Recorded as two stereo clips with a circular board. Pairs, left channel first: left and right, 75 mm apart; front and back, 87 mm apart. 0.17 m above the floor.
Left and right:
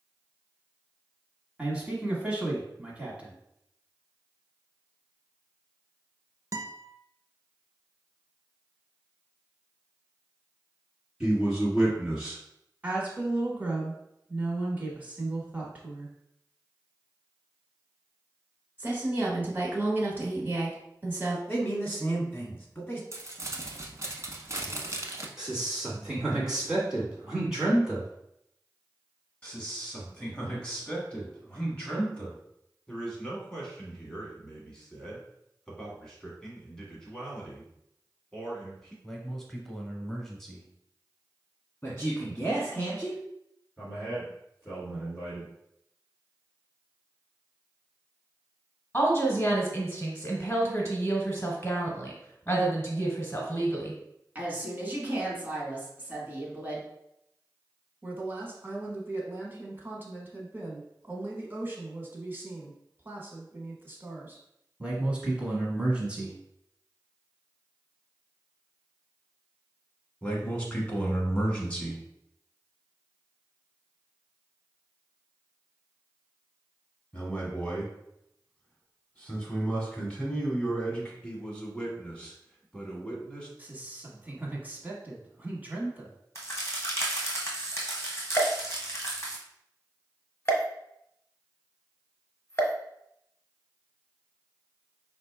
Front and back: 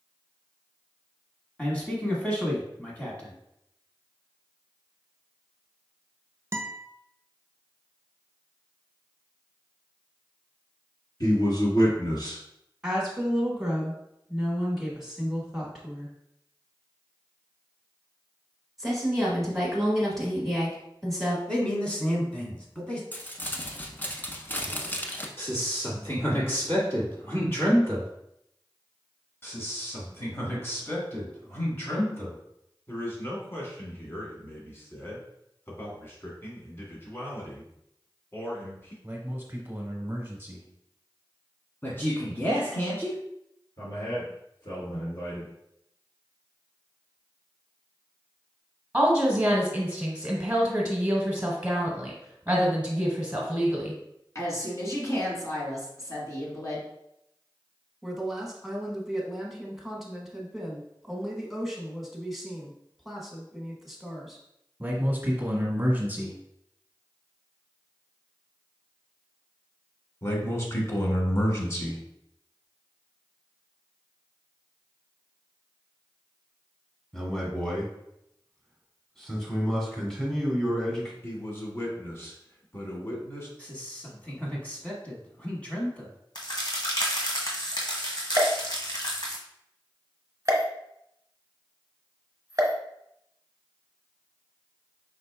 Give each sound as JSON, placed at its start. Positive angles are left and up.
{"t": 1.6, "sound": "a man speaking", "azimuth_deg": -45, "distance_m": 1.2}
{"t": 6.5, "sound": "a guitar", "azimuth_deg": -125, "distance_m": 0.6}
{"t": 11.2, "sound": "a man speaking", "azimuth_deg": -10, "distance_m": 1.9}
{"t": 12.8, "sound": "a woman speaking", "azimuth_deg": -105, "distance_m": 1.0}
{"t": 18.8, "sound": "a woman speaking", "azimuth_deg": -90, "distance_m": 1.3}
{"t": 21.5, "sound": "a man speaking", "azimuth_deg": 60, "distance_m": 1.6}
{"t": 23.1, "sound": "crumpling", "azimuth_deg": -60, "distance_m": 0.7}
{"t": 25.4, "sound": "a man speaking", "azimuth_deg": -15, "distance_m": 1.9}
{"t": 29.4, "sound": "a man speaking", "azimuth_deg": 30, "distance_m": 1.9}
{"t": 32.9, "sound": "a man speaking", "azimuth_deg": 20, "distance_m": 1.3}
{"t": 39.0, "sound": "a man speaking", "azimuth_deg": 165, "distance_m": 1.0}
{"t": 41.8, "sound": "a man speaking", "azimuth_deg": 45, "distance_m": 1.9}
{"t": 43.8, "sound": "a man speaking", "azimuth_deg": 5, "distance_m": 2.5}
{"t": 48.9, "sound": "a woman speaking", "azimuth_deg": 125, "distance_m": 1.3}
{"t": 54.4, "sound": "a woman speaking", "azimuth_deg": -35, "distance_m": 1.6}
{"t": 58.0, "sound": "a woman speaking", "azimuth_deg": -95, "distance_m": 1.1}
{"t": 64.8, "sound": "a man speaking", "azimuth_deg": -145, "distance_m": 1.2}
{"t": 70.2, "sound": "a man speaking", "azimuth_deg": 30, "distance_m": 1.3}
{"t": 77.1, "sound": "a man speaking", "azimuth_deg": 75, "distance_m": 1.4}
{"t": 81.2, "sound": "a man speaking", "azimuth_deg": 25, "distance_m": 1.2}
{"t": 83.6, "sound": "a man speaking", "azimuth_deg": -55, "distance_m": 1.1}
{"t": 86.3, "sound": "a crack", "azimuth_deg": 35, "distance_m": 1.5}
{"t": 88.4, "sound": "a pop", "azimuth_deg": 135, "distance_m": 0.9}